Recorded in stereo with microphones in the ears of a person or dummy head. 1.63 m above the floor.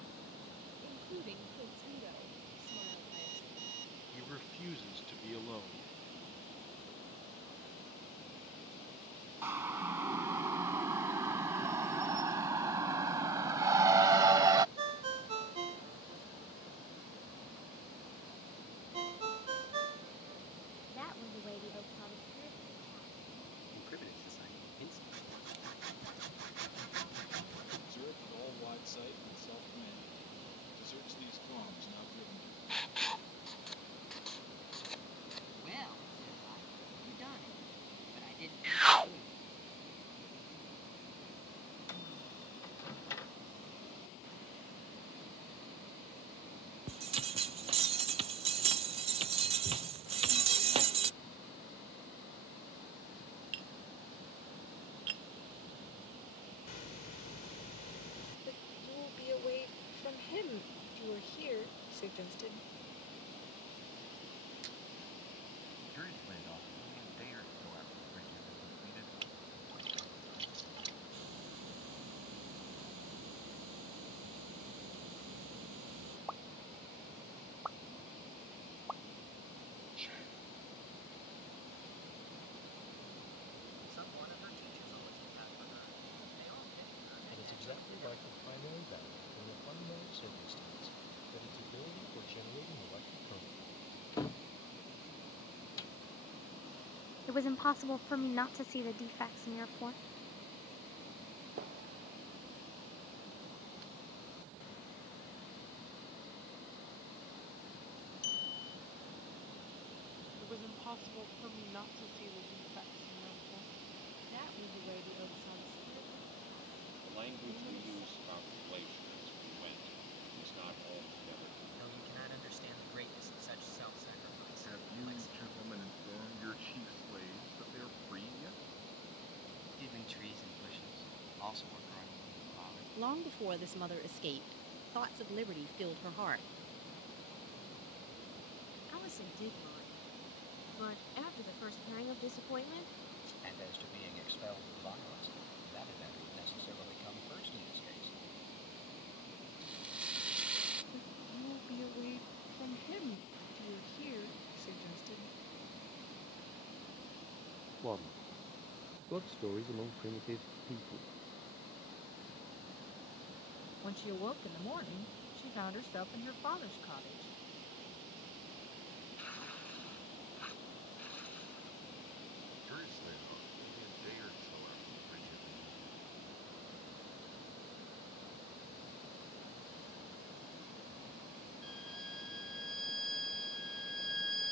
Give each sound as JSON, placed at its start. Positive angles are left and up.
{"t": 0.8, "sound": "a woman speaking", "side_deg": -45}
{"t": 2.7, "sound": "an alarm clock", "side_deg": -80}
{"t": 4.1, "sound": "a man speaking", "side_deg": 0}
{"t": 9.4, "sound": "a siren", "side_deg": -15}
{"t": 14.8, "sound": "a ringtone", "side_deg": -35}
{"t": 20.9, "sound": "a woman speaking", "side_deg": 10}
{"t": 23.7, "sound": "a man speaking", "side_deg": 70}
{"t": 25.1, "sound": "sawing", "side_deg": -60}
{"t": 27.9, "sound": "a man speaking", "side_deg": 50}
{"t": 32.7, "sound": "writing", "side_deg": 0}
{"t": 35.5, "sound": "a man speaking", "side_deg": -5}
{"t": 38.6, "sound": "a whoosh", "side_deg": -5}
{"t": 41.9, "sound": "a microwave", "side_deg": 10}
{"t": 46.9, "sound": "a bell", "side_deg": -35}
{"t": 53.5, "sound": "tapping", "side_deg": -30}
{"t": 56.6, "sound": "a hiss", "side_deg": 40}
{"t": 58.5, "sound": "a woman speaking", "side_deg": 60}
{"t": 64.6, "sound": "a squeak", "side_deg": -50}
{"t": 65.9, "sound": "a man speaking", "side_deg": 10}
{"t": 69.2, "sound": "a splash", "side_deg": -35}
{"t": 71.1, "sound": "a hiss", "side_deg": -80}
{"t": 76.3, "sound": "a pop", "side_deg": -5}
{"t": 80.0, "sound": "whispering", "side_deg": -5}
{"t": 83.9, "sound": "a man speaking", "side_deg": -85}
{"t": 87.3, "sound": "a man speaking", "side_deg": 35}
{"t": 93.9, "sound": "a cupboard door", "side_deg": 20}
{"t": 97.3, "sound": "a woman speaking", "side_deg": 15}
{"t": 101.6, "sound": "a gunshot", "side_deg": -55}
{"t": 108.2, "sound": "a clink", "side_deg": 60}
{"t": 110.4, "sound": "a woman speaking", "side_deg": -10}
{"t": 114.2, "sound": "a woman speaking", "side_deg": -45}
{"t": 117.1, "sound": "a man speaking", "side_deg": -40}
{"t": 121.8, "sound": "a man speaking", "side_deg": -70}
{"t": 124.6, "sound": "a man speaking", "side_deg": -10}
{"t": 129.8, "sound": "a man speaking", "side_deg": -5}
{"t": 133.0, "sound": "a woman speaking", "side_deg": -45}
{"t": 138.9, "sound": "a woman speaking", "side_deg": 60}
{"t": 143.4, "sound": "a man speaking", "side_deg": 10}
{"t": 149.6, "sound": "frying", "side_deg": -10}
{"t": 150.9, "sound": "a woman speaking", "side_deg": 60}
{"t": 157.8, "sound": "a man speaking", "side_deg": -5}
{"t": 163.8, "sound": "a woman speaking", "side_deg": 25}
{"t": 169.2, "sound": "tearing paper", "side_deg": 10}
{"t": 172.7, "sound": "a man speaking", "side_deg": -85}
{"t": 181.6, "sound": "a violin", "side_deg": 5}